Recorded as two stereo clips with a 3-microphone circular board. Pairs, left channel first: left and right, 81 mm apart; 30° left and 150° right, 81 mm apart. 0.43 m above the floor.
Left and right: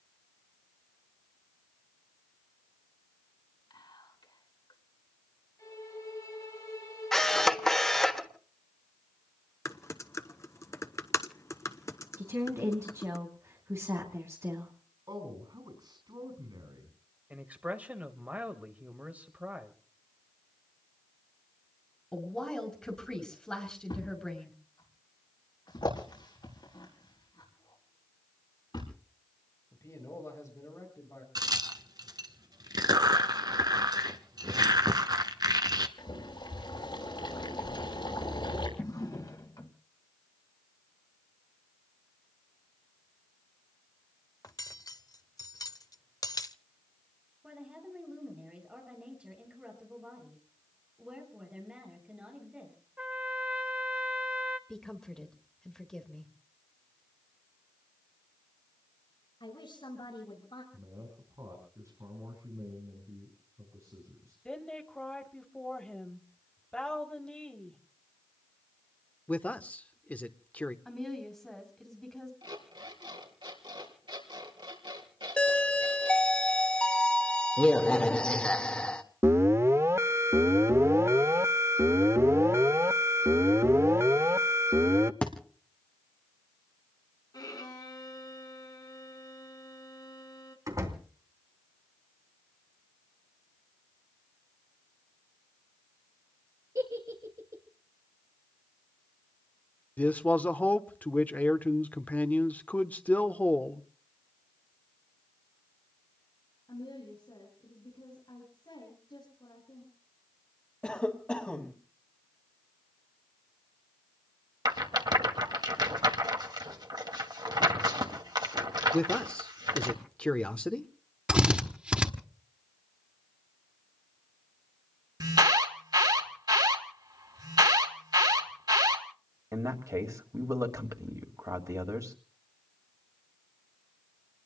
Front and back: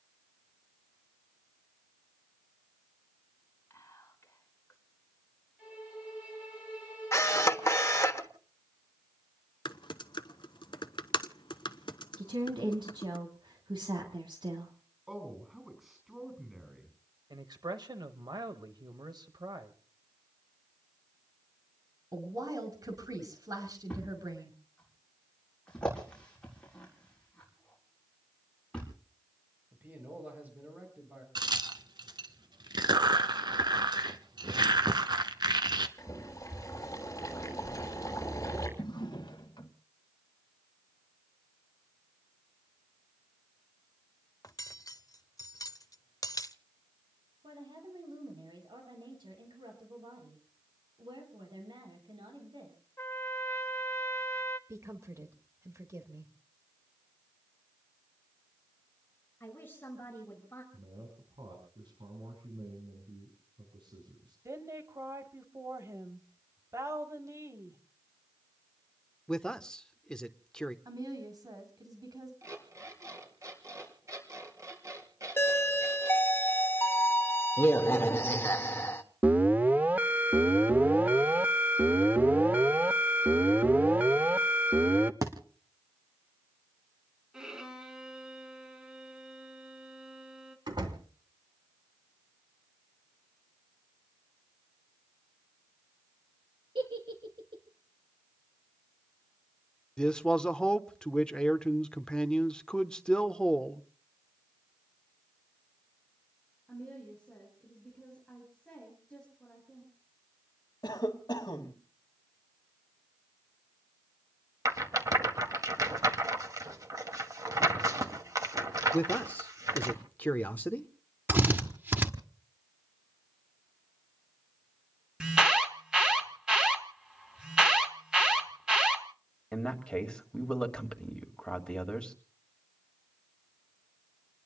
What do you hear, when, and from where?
3.7 s whispering: 85° left, 4.5 m
5.6 s a violin: 135° left, 7.5 m
7.1 s a camera shutter: 10° left, 1.4 m
9.7 s typing on a keyboard: 40° left, 0.9 m
12.2 s a woman speaking: 140° right, 3 m
15.1 s a man speaking: 70° right, 4 m
17.3 s a man speaking: 160° right, 1.5 m
22.1 s a woman speaking: 170° left, 5.5 m
23.9 s a thud: 105° left, 7.5 m
29.7 s a man speaking: 140° left, 7.5 m
31.4 s a crack: 125° right, 1.0 m
36.0 s boiling: 80° left, 6.5 m
38.8 s a drawer: 50° left, 1.5 m
44.4 s cutlery clinking: 60° left, 0.7 m
47.4 s a woman speaking: 170° right, 7.5 m
53.0 s a trumpet: 20° right, 1.2 m
54.7 s a woman speaking: 170° left, 1.5 m
59.4 s a woman speaking: 95° left, 6.5 m
60.7 s a man speaking: 140° right, 7 m
64.5 s a woman speaking: 165° left, 2.5 m
69.3 s a man speaking: 90° left, 0.8 m
70.8 s a woman speaking: 175° left, 5 m
72.4 s an alarm clock: 100° right, 4 m
75.4 s a doorbell: 30° left, 1.3 m
79.2 s an alarm: 100° right, 0.6 m
85.2 s a thud: 165° left, 2 m
87.3 s a violin: 130° left, 2.0 m
90.7 s a door slam: 135° right, 2.5 m
96.8 s a giggle: 140° right, 3.5 m
100.0 s a man speaking: 85° left, 0.8 m
106.7 s a woman speaking: 115° left, 8.5 m
110.8 s a cough: 20° left, 1.6 m
114.7 s a rattle: 110° right, 2 m
118.9 s a man speaking: 45° left, 0.8 m
121.3 s a drill: 150° right, 1.4 m
125.2 s an alarm: 70° right, 2.5 m
129.5 s a man speaking: 50° right, 1.9 m